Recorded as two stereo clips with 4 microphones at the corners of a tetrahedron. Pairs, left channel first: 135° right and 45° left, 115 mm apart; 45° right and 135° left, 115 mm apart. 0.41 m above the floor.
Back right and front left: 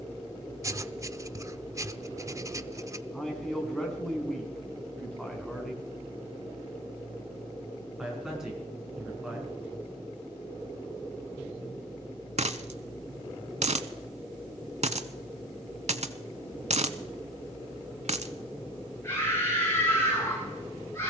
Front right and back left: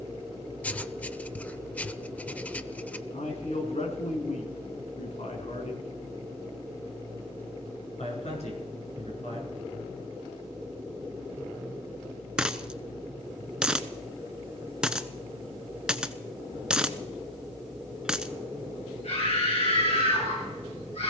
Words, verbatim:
I feel dreadfully weak, replied Hardy. I have plenty, he replied.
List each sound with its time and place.
0.6 s writing: 15° left, 0.6 m
3.1 s a man speaking: 50° right, 3.5 m
8.0 s a man speaking: 40° right, 5.5 m
12.4 s a dropped coin: 50° left, 0.8 m
19.0 s a scream: 70° right, 7 m